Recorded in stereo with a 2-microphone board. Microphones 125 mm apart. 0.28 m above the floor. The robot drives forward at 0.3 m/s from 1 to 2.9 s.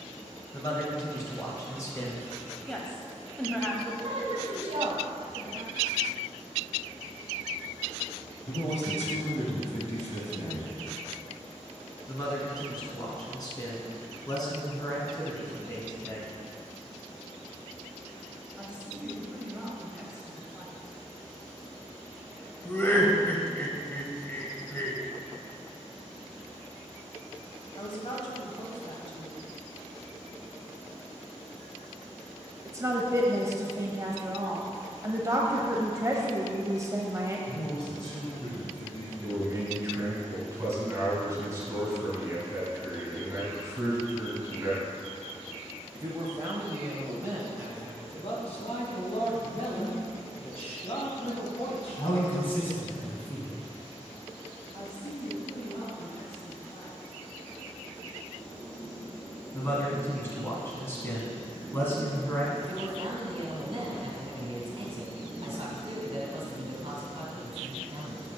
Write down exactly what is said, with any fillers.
The mother continues to watch and spin. Yes, and perhaps with The mother continues to watch and spin, lessening her activity from day to day. I see you pretty well in I was about to propose that to you. It's not a fitness to think after all, and the doctor put me dreadfully when he spent my ankles. You will remain tranquil, pleasant hours in store for me at that period, and I prefer to regret. You were found to be able to win. About the size of a large melon, with sharp little points. How inconsistent can you feel? I see you pretty well in The mother continues to watch and spin, lessening her activity. You were found to be able to win. I saw clearly that it wasn't a deposit button.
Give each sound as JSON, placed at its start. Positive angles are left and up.
{"t": 0.5, "sound": "a man speaking", "side_deg": 25, "distance_m": 1.6}
{"t": 2.7, "sound": "a woman speaking", "side_deg": 5, "distance_m": 1.2}
{"t": 4.0, "sound": "a woman speaking", "side_deg": -55, "distance_m": 1.6}
{"t": 8.5, "sound": "a man speaking", "side_deg": 65, "distance_m": 2.0}
{"t": 12.1, "sound": "a man speaking", "side_deg": 30, "distance_m": 2.0}
{"t": 18.6, "sound": "a woman speaking", "side_deg": -5, "distance_m": 1.6}
{"t": 22.6, "sound": "laughter", "side_deg": 15, "distance_m": 1.1}
{"t": 27.8, "sound": "a woman speaking", "side_deg": 40, "distance_m": 1.3}
{"t": 32.6, "sound": "a woman speaking", "side_deg": -25, "distance_m": 1.1}
{"t": 37.5, "sound": "a man speaking", "side_deg": 35, "distance_m": 1.3}
{"t": 39.2, "sound": "a man speaking", "side_deg": -25, "distance_m": 2.5}
{"t": 45.9, "sound": "a man speaking", "side_deg": -30, "distance_m": 1.0}
{"t": 48.0, "sound": "a man speaking", "side_deg": 55, "distance_m": 1.7}
{"t": 52.0, "sound": "a man speaking", "side_deg": 45, "distance_m": 2.0}
{"t": 54.7, "sound": "a woman speaking", "side_deg": 60, "distance_m": 2.5}
{"t": 59.5, "sound": "a man speaking", "side_deg": 25, "distance_m": 1.8}
{"t": 62.6, "sound": "a man speaking", "side_deg": -45, "distance_m": 2.0}